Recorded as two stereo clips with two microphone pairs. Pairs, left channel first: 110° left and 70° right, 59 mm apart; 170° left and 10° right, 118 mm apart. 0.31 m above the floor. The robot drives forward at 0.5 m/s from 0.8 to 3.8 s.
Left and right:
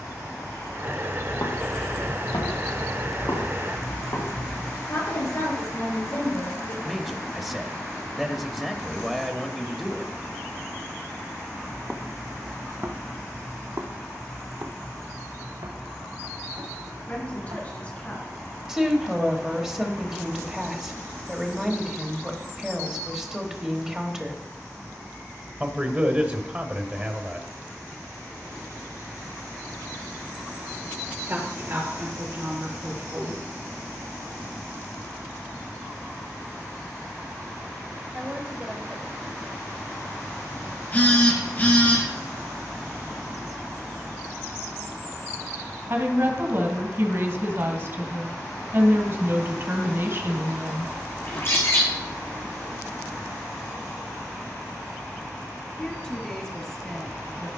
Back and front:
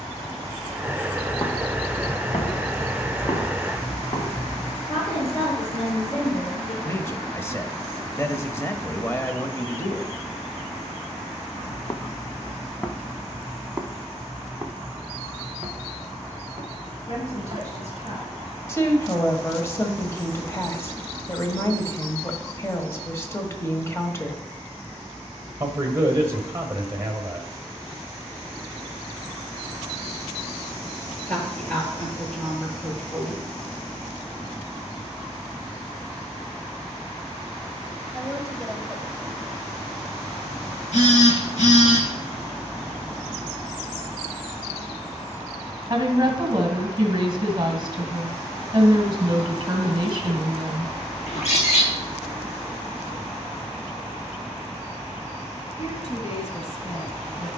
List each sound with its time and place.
1.1 s footsteps: 115° left, 3 m; by 4.8 s 155° left, 6.5 m
4.9 s a woman speaking: 140° left, 5.5 m
6.8 s a man speaking: 150° right, 0.9 m
11.6 s footsteps: 150° right, 0.8 m; by 18.1 s 65° right, 4 m
17.1 s a woman speaking: straight behind, 4 m
18.7 s a woman speaking: 140° right, 1.4 m
25.6 s a man speaking: 50° right, 1.2 m
31.2 s a woman speaking: 105° right, 5.5 m
38.1 s a woman speaking: 110° right, 1.7 m
40.9 s a phone buzzing: 170° left, 2.5 m
45.9 s a woman speaking: 50° right, 1.8 m
51.3 s a bird: 155° left, 3 m
55.8 s a woman speaking: 170° right, 2.5 m